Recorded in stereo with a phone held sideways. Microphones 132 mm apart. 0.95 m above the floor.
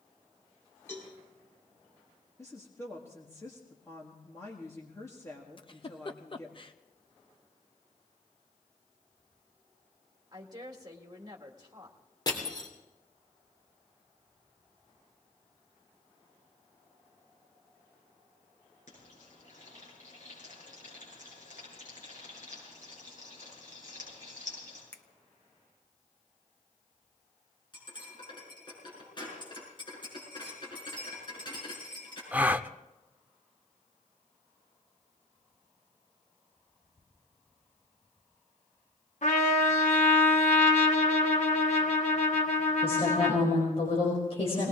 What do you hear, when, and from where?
0.9 s a cowbell: 20° left (ahead or behind), 5 m
2.4 s a woman speaking: 20° left (ahead or behind), 1.7 m
5.6 s a giggle: 40° left (ahead or behind), 0.8 m
10.3 s a woman speaking: 30° right (ahead or behind), 1.8 m
12.3 s crushing: 30° left (ahead or behind), 3 m
18.9 s frying: 70° left (ahead or behind), 8.5 m
24.9 s a finger snap: 15° left (ahead or behind), 1.1 m
27.7 s cutlery clinking: 35° left (ahead or behind), 6.5 m
32.3 s a gasp: 10° right (ahead or behind), 0.5 m
39.2 s a trumpet: 60° left (ahead or behind), 1.7 m
42.8 s a woman speaking: 45° left (ahead or behind), 4.5 m